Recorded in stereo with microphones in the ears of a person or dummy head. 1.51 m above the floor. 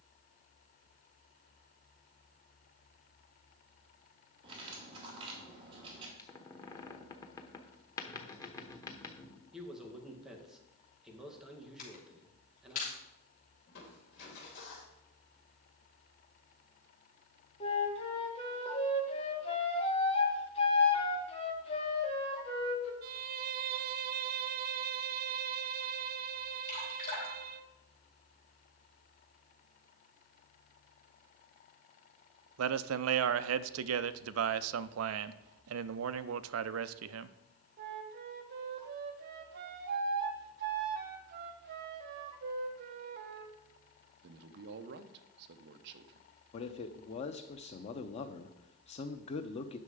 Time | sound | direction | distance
4.4 | cutlery clinking | 30° right (ahead or behind) | 2.5 m
6.2 | a squeak | 20° left (ahead or behind) | 0.9 m
9.5 | a man speaking | 5° right (ahead or behind) | 2 m
11.8 | a camera shutter | 45° left (ahead or behind) | 3.5 m
13.7 | crushing | 60° left (ahead or behind) | 3 m
17.6 | a flute | 30° left (ahead or behind) | 1.6 m
23.0 | a violin | 55° right (ahead or behind) | 0.6 m
26.7 | dripping | 50° left (ahead or behind) | 4 m
32.6 | a man speaking | 85° right | 0.5 m
37.8 | a flute | 60° right (ahead or behind) | 0.8 m
44.2 | a man speaking | 60° right (ahead or behind) | 0.8 m
46.5 | a man speaking | 35° left (ahead or behind) | 0.7 m